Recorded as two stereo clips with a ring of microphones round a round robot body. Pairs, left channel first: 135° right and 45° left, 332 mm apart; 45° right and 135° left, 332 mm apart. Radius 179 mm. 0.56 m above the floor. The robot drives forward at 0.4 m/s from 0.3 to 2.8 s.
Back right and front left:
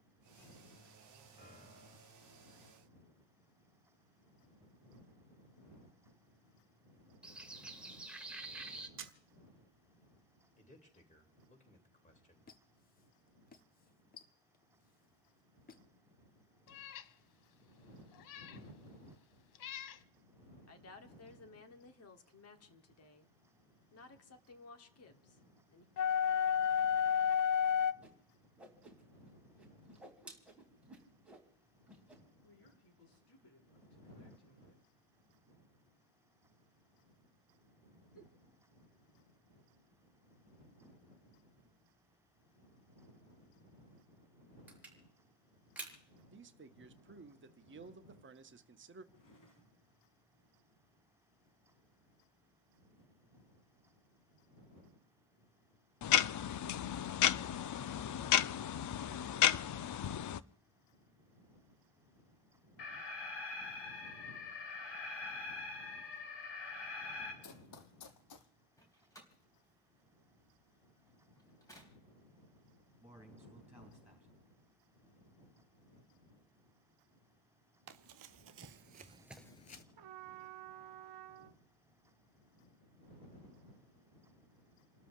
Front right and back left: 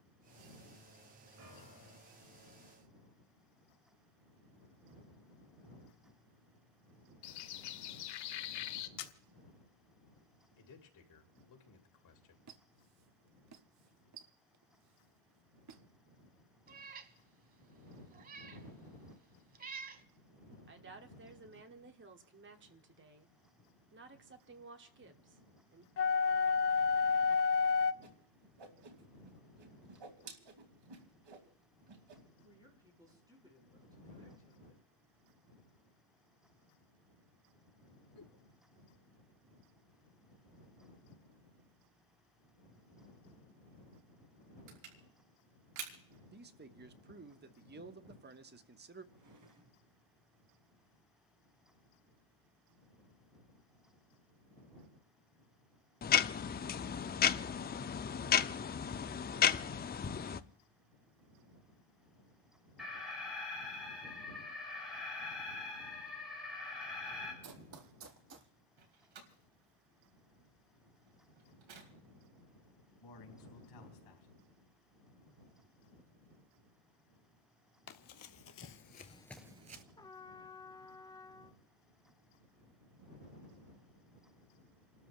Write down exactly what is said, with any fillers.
A ditch digger looking at the question. I doubt if there's a man in the hills can match him today, not excepting Wash Gibbs. And were your people stupid enough to connect him with? These figures prove that the yield of the furnace is considerable. Moorings will tell us that.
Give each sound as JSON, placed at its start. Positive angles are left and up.
{"t": 1.4, "sound": "a piano", "azimuth_deg": 165, "distance_m": 6.5}
{"t": 7.2, "sound": "a bird", "azimuth_deg": -40, "distance_m": 1.2}
{"t": 9.0, "sound": "a camera shutter", "azimuth_deg": -10, "distance_m": 1.3}
{"t": 10.6, "sound": "a man speaking", "azimuth_deg": -70, "distance_m": 3.0}
{"t": 12.5, "sound": "a squeak", "azimuth_deg": 165, "distance_m": 1.1}
{"t": 16.7, "sound": "a cat meowing", "azimuth_deg": -160, "distance_m": 0.6}
{"t": 20.7, "sound": "a woman speaking", "azimuth_deg": -175, "distance_m": 1.5}
{"t": 26.0, "sound": "a flute", "azimuth_deg": -95, "distance_m": 0.5}
{"t": 28.0, "sound": "a whoosh", "azimuth_deg": 130, "distance_m": 3.0}
{"t": 32.4, "sound": "a woman speaking", "azimuth_deg": -145, "distance_m": 6.0}
{"t": 38.1, "sound": "a giggle", "azimuth_deg": -85, "distance_m": 3.5}
{"t": 44.7, "sound": "crushing", "azimuth_deg": 130, "distance_m": 5.5}
{"t": 46.3, "sound": "a man speaking", "azimuth_deg": 85, "distance_m": 1.0}
{"t": 49.1, "sound": "a drawer", "azimuth_deg": 175, "distance_m": 3.0}
{"t": 56.0, "sound": "ticking", "azimuth_deg": -105, "distance_m": 0.5}
{"t": 62.8, "sound": "an alarm", "azimuth_deg": -135, "distance_m": 5.5}
{"t": 67.4, "sound": "running footsteps", "azimuth_deg": 175, "distance_m": 1.1}
{"t": 68.8, "sound": "a door slam", "azimuth_deg": 145, "distance_m": 3.5}
{"t": 73.0, "sound": "a man speaking", "azimuth_deg": -40, "distance_m": 4.0}
{"t": 77.9, "sound": "running footsteps", "azimuth_deg": 0, "distance_m": 1.2}
{"t": 80.0, "sound": "a trumpet", "azimuth_deg": 35, "distance_m": 0.8}